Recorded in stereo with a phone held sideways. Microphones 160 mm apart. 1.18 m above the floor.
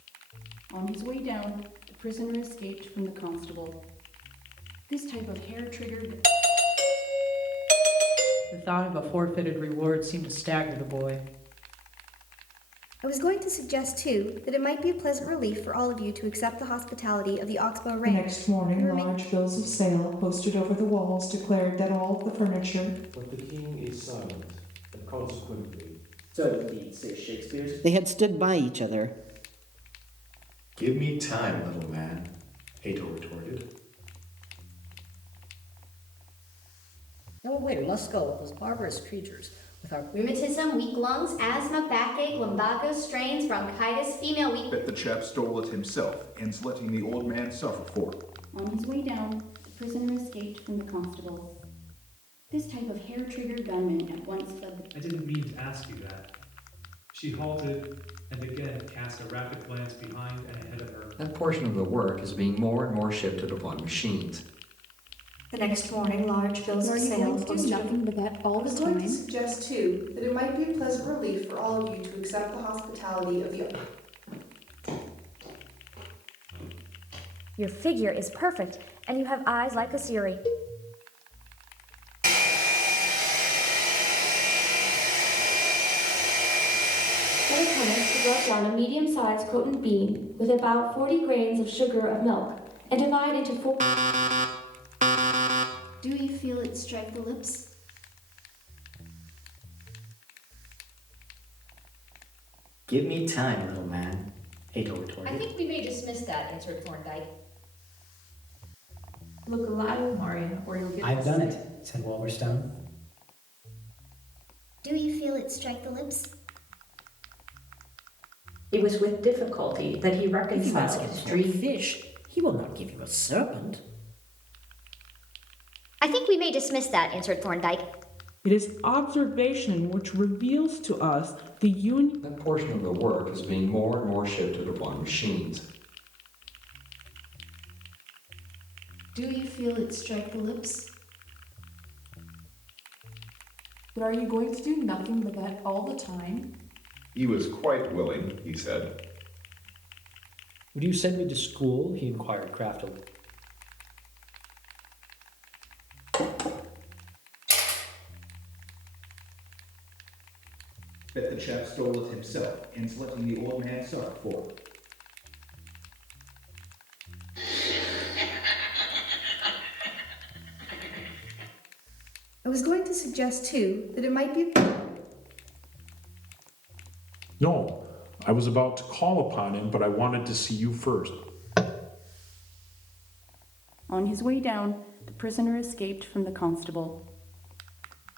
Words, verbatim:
On his way down, the prisoner escaped from the constable. This type of hair-triggered... The thought of a forfeited reward seemed to stagger the boy. I was going to suggest, too, that it might be a pleasant relief for all of you to accept the hospitality of the Oxbow Ranch. The next morning, remain... large bills of sale posted over the walls declared that all of the furniture... But the king is silent, and consequently... So indeed, says Shakespeare. They had stood by each other. Give me time, little man, Ato retorted. No, wait, we must go. Those barbarous creatures, with our rheumatism, weak lungs, asthma, backache, lumbago, strains, bronchitis, female weak... Bet the chap stole it himself, and's letting the old man suffer for it. On his way down, the prisoner escaped from the constable. This type of hair-triggered gunman at once fled the... I didn't mean to ask you that. She halted and again cast a rapid glance behind and ahead of her. That portion of the work is being more and more shifted upon machines. The next morning, large bills of sale posted. Nothing but that all the time. I was going to suggest, too, that it might be a pleasant relief for all of you to accept the hospitality of the... Your figure is perfect, and you have eyes like a Siri. The chemist brought down a medium-sized cotton bean with about forty grains of sugar of milk, and divide into four... Do you feel it strike the lips? Give me time, little man, Ato retorted. I think we may dismiss that, answered Thorndyke. Look alive, Marion, or you'll get... I've done it, said Wolverstone. Do you feel it strike the lips? It was with difficulty that he reconciled his dream. Fish, he will not give you a serpent. I think we may dismiss that, answered Thorndyke. It is observation which reveals to us the union... That portion of the work is being more and more shifted upon machines. Do you feel it strike the lips? But are you going to do nothing but that all the time? He was quite willing, he said. Would you send me to school? He inquired craftily. Bet the chap stole it himself, and's letting the old man suffer for it. I was going to suggest, too, that it might be... No, I was about to call upon him, but I wanted to see you first. On his way down, the prisoner escaped from the constable.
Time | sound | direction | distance
0.7 | a woman speaking | 50° left (ahead or behind) | 3 m
6.2 | a doorbell | 55° right (ahead or behind) | 1.7 m
8.5 | a woman speaking | 10° right (ahead or behind) | 1.5 m
13.0 | a woman speaking | 70° left (ahead or behind) | 0.9 m
18.1 | a woman speaking | 40° left (ahead or behind) | 1.6 m
23.1 | a woman speaking | 25° right (ahead or behind) | 3 m
26.3 | a man speaking | 25° right (ahead or behind) | 3 m
27.8 | a man speaking | 45° right (ahead or behind) | 0.5 m
30.8 | a man speaking | centre (ahead or behind) | 6.5 m
37.4 | a man speaking | 65° left (ahead or behind) | 1.1 m
40.1 | a woman speaking | 85° left | 3.5 m
44.7 | a man speaking | 30° left (ahead or behind) | 2 m
48.5 | a woman speaking | 50° right (ahead or behind) | 1.9 m
54.9 | a man speaking | 75° left (ahead or behind) | 3.5 m
61.2 | a man speaking | centre (ahead or behind) | 2.5 m
65.5 | a woman speaking | 65° left (ahead or behind) | 3.5 m
66.8 | a woman speaking | 60° left (ahead or behind) | 1.1 m
68.6 | a woman speaking | 30° right (ahead or behind) | 6 m
73.7 | footsteps | 50° right (ahead or behind) | 5 m
77.6 | a woman speaking | 15° right (ahead or behind) | 0.7 m
80.5 | a cowbell | 30° left (ahead or behind) | 1.1 m
82.2 | a hair dryer | 60° right (ahead or behind) | 3 m
87.5 | a woman speaking | 35° left (ahead or behind) | 3.5 m
93.8 | an alarm clock | 50° right (ahead or behind) | 1.1 m
96.0 | a woman speaking | 65° left (ahead or behind) | 2.0 m
102.9 | a man speaking | 15° right (ahead or behind) | 2.5 m
105.2 | a woman speaking | 50° left (ahead or behind) | 4.5 m
109.5 | a woman speaking | 70° left (ahead or behind) | 6 m
111.0 | a man speaking | 70° left (ahead or behind) | 3.5 m
114.8 | a woman speaking | 75° right (ahead or behind) | 1.3 m
118.7 | a woman speaking | 25° right (ahead or behind) | 3 m
120.5 | a man speaking | 60° right (ahead or behind) | 1.2 m
126.0 | a woman speaking | 5° left (ahead or behind) | 1.0 m
128.4 | a woman speaking | 45° left (ahead or behind) | 0.7 m
132.2 | a man speaking | 45° left (ahead or behind) | 4.5 m
139.2 | a woman speaking | 60° left (ahead or behind) | 4.5 m
144.0 | a woman speaking | 20° left (ahead or behind) | 2.5 m
147.2 | a man speaking | 10° right (ahead or behind) | 3 m
150.8 | a man speaking | 45° right (ahead or behind) | 0.9 m
156.1 | a crack | 30° left (ahead or behind) | 1.7 m
157.5 | a camera shutter | 20° right (ahead or behind) | 3.5 m
161.2 | a man speaking | 70° right (ahead or behind) | 2 m
167.4 | laughter | 65° left (ahead or behind) | 3 m
172.4 | a woman speaking | 70° left (ahead or behind) | 1.5 m
174.6 | a door slam | 50° right (ahead or behind) | 2 m
177.4 | a man speaking | 65° left (ahead or behind) | 1.3 m
181.6 | tapping | 5° right (ahead or behind) | 0.7 m
183.9 | a woman speaking | 15° left (ahead or behind) | 0.8 m